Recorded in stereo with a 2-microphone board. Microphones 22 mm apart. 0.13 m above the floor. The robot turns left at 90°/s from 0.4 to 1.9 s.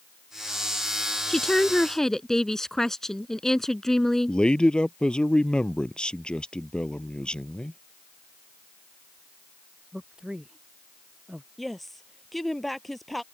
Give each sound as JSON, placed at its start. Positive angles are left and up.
{"t": 1.3, "sound": "a woman speaking", "side_deg": 25}
{"t": 4.3, "sound": "a man speaking", "side_deg": 45}
{"t": 9.9, "sound": "a man speaking", "side_deg": -35}
{"t": 11.6, "sound": "a woman speaking", "side_deg": 5}